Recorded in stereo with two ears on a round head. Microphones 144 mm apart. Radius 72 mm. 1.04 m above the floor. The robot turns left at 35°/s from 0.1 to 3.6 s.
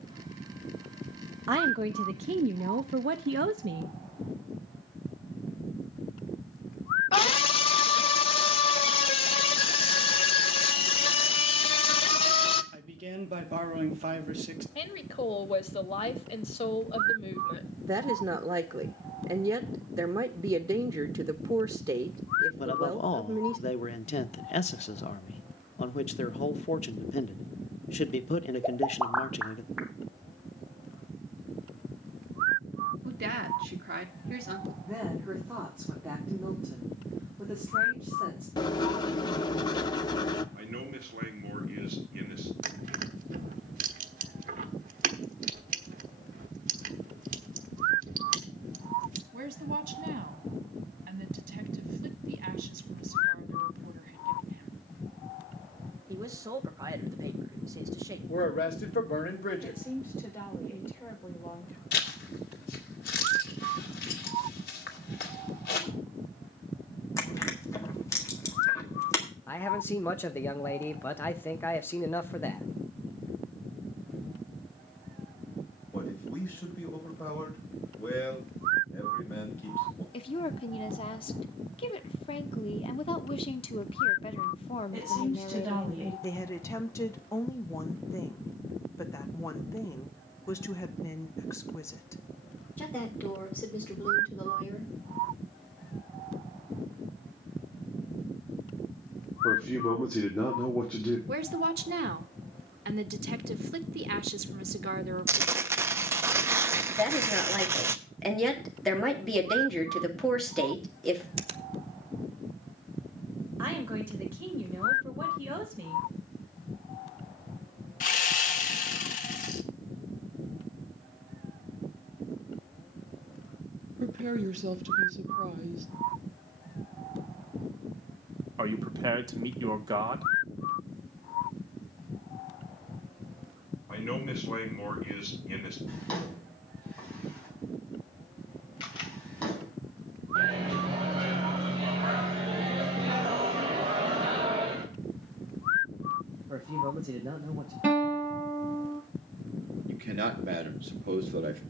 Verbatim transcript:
I am going to the king, you know, for what he owes me. I began by borrowing five or six. Henry Cole was the life and soul of the movement. That is not likely, and yet there might be a danger to the poor state if but the above wealth all, of many... they were intent that Essex's army, on which their whole fortune depended, should be put in a condition of marching into the... Oh, Dad, she cried, here's Uncle. Then her thoughts went back to Milton, with a strange sense. I know Miss Langmore is innocent. Where's the watch now? And the detective flicked the ashes from the cigar the reporter had given him. He was sole proprietor of the paper, he says to Shake. We're arrested for burning bridges. It seems to Dolly a terribly long time. I haven't seen much of the young lady, but I think I have seen enough for that. But if we should be overpowered, well, every man keeps one. If your opinion is asked, give it frankly and without wishing to appear better informed. It seems to Dolly they had attempted only one thing, but that one thing was to have been exquisite. Shut that door, said Mister Bloom to the lawyer. For a few moments he did not know what to do. Where's the watch now? And the detective flicked the ashes from a cigar the reporter. That is not likely, and yet there might be a danger to the poor state if... I am going to the king, you know, for what he owes me. Prepare yourself to be surprised. Are you prepared to meet your God? I know Miss Langmore is innocent. For a few moments he did not know what to do. You cannot, madam, suppose that I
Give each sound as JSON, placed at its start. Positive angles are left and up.
{"t": 1.5, "sound": "a woman speaking", "azimuth_deg": -20, "distance_m": 0.6}
{"t": 7.1, "sound": "a scream", "side_deg": 35, "distance_m": 0.8}
{"t": 12.7, "sound": "a man speaking", "side_deg": -45, "distance_m": 1.5}
{"t": 14.8, "sound": "a woman speaking", "side_deg": 40, "distance_m": 1.2}
{"t": 17.8, "sound": "a woman speaking", "side_deg": -30, "distance_m": 0.7}
{"t": 22.6, "sound": "a man speaking", "side_deg": 45, "distance_m": 0.8}
{"t": 28.6, "sound": "a pop", "side_deg": -5, "distance_m": 1.6}
{"t": 33.0, "sound": "a woman speaking", "side_deg": -70, "distance_m": 2.0}
{"t": 34.8, "sound": "a woman speaking", "side_deg": -10, "distance_m": 3.0}
{"t": 38.6, "sound": "writing", "side_deg": 25, "distance_m": 0.6}
{"t": 40.5, "sound": "a man speaking", "side_deg": -65, "distance_m": 2.5}
{"t": 42.6, "sound": "crushing", "side_deg": -55, "distance_m": 1.0}
{"t": 49.3, "sound": "a woman speaking", "side_deg": -65, "distance_m": 1.7}
{"t": 56.1, "sound": "a man speaking", "side_deg": -20, "distance_m": 1.2}
{"t": 58.3, "sound": "a man speaking", "side_deg": 65, "distance_m": 1.8}
{"t": 59.6, "sound": "a woman speaking", "side_deg": 15, "distance_m": 4.5}
{"t": 61.9, "sound": "a zipper", "side_deg": 65, "distance_m": 2.5}
{"t": 67.2, "sound": "crushing", "side_deg": 20, "distance_m": 1.6}
{"t": 69.5, "sound": "a man speaking", "side_deg": 15, "distance_m": 0.7}
{"t": 75.9, "sound": "a man speaking", "side_deg": 15, "distance_m": 5.0}
{"t": 80.1, "sound": "a woman speaking", "side_deg": 35, "distance_m": 0.8}
{"t": 84.9, "sound": "a woman speaking", "side_deg": -20, "distance_m": 5.0}
{"t": 86.2, "sound": "a woman speaking", "side_deg": 20, "distance_m": 1.1}
{"t": 92.8, "sound": "a woman speaking", "side_deg": 10, "distance_m": 3.5}
{"t": 99.4, "sound": "a man speaking", "side_deg": 5, "distance_m": 2.5}
{"t": 101.3, "sound": "a woman speaking", "side_deg": -70, "distance_m": 1.2}
{"t": 105.3, "sound": "tearing paper", "side_deg": -15, "distance_m": 0.6}
{"t": 107.0, "sound": "a woman speaking", "side_deg": 0, "distance_m": 3.0}
{"t": 111.4, "sound": "a finger snap", "side_deg": -40, "distance_m": 0.8}
{"t": 113.6, "sound": "a woman speaking", "side_deg": -15, "distance_m": 4.0}
{"t": 118.0, "sound": "sawing", "side_deg": 55, "distance_m": 1.3}
{"t": 124.0, "sound": "a woman speaking", "side_deg": -50, "distance_m": 1.0}
{"t": 128.6, "sound": "a man speaking", "side_deg": -25, "distance_m": 1.0}
{"t": 133.9, "sound": "a man speaking", "side_deg": 25, "distance_m": 6.5}
{"t": 135.9, "sound": "a drawer", "side_deg": 5, "distance_m": 5.0}
{"t": 138.8, "sound": "a camera shutter", "side_deg": 30, "distance_m": 2.5}
{"t": 140.3, "sound": "a microwave", "side_deg": -30, "distance_m": 3.5}
{"t": 146.5, "sound": "a man speaking", "side_deg": -25, "distance_m": 1.4}
{"t": 147.8, "sound": "a guitar", "side_deg": -10, "distance_m": 4.0}
{"t": 149.9, "sound": "a man speaking", "side_deg": -60, "distance_m": 2.0}